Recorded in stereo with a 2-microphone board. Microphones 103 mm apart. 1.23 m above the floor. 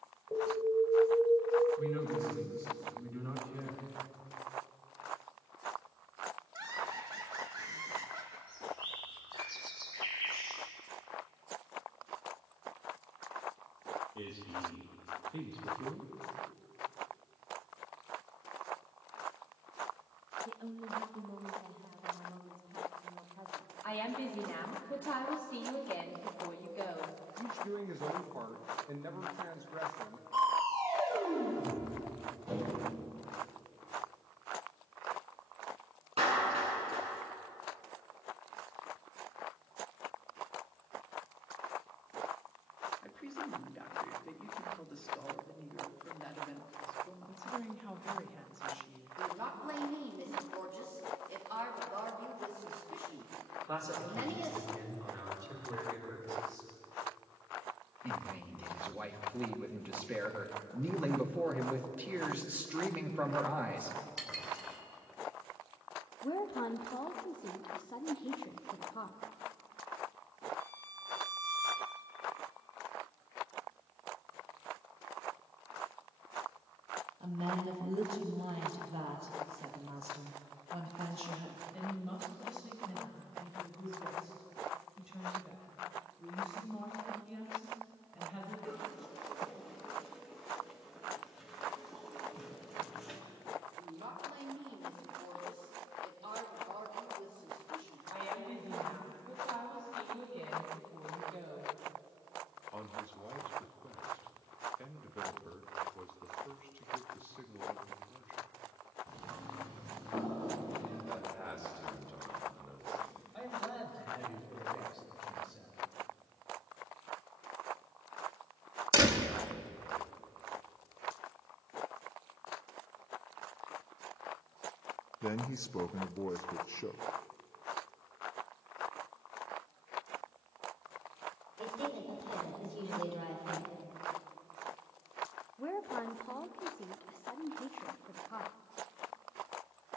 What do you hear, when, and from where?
0.3 s an alarm: centre (ahead or behind), 6 m
1.8 s a man speaking: 25° right (ahead or behind), 7.5 m
6.5 s laughter: 35° right (ahead or behind), 1.0 m
8.5 s a bird: 60° right (ahead or behind), 9 m
14.2 s a man speaking: 50° right (ahead or behind), 2.0 m
20.4 s a woman speaking: 45° right (ahead or behind), 1.8 m
23.8 s a woman speaking: 20° left (ahead or behind), 2.5 m
27.4 s a man speaking: 35° right (ahead or behind), 1.4 m
30.3 s crushing: 35° right (ahead or behind), 4.5 m
36.2 s a clap: 75° right (ahead or behind), 8.5 m
43.0 s a man speaking: 10° left (ahead or behind), 2.0 m
47.2 s a woman speaking: 5° right (ahead or behind), 1.6 m
49.2 s a woman speaking: 25° right (ahead or behind), 3.5 m
53.7 s a man speaking: 35° right (ahead or behind), 4 m
58.0 s a man speaking: 15° right (ahead or behind), 2.0 m
64.2 s dishes clattering: 10° right (ahead or behind), 3 m
66.2 s a woman speaking: 45° left (ahead or behind), 0.9 m
70.6 s a violin: 35° right (ahead or behind), 1.5 m
77.2 s a woman speaking: 75° right (ahead or behind), 2.5 m
81.7 s a woman speaking: 5° right (ahead or behind), 5.5 m
88.7 s a bird: centre (ahead or behind), 3 m
93.8 s a woman speaking: 55° right (ahead or behind), 3.5 m
98.1 s a woman speaking: 75° right (ahead or behind), 7 m
102.7 s a man speaking: 20° right (ahead or behind), 1.7 m
109.1 s knocking: 40° right (ahead or behind), 9.5 m
111.1 s a man speaking: 30° right (ahead or behind), 5 m
113.3 s a man speaking: 5° right (ahead or behind), 5.5 m
118.9 s a door slam: 40° right (ahead or behind), 1.3 m
125.2 s a man speaking: 30° left (ahead or behind), 0.5 m
131.6 s a woman speaking: 80° right, 4 m
135.6 s a woman speaking: 20° left (ahead or behind), 0.9 m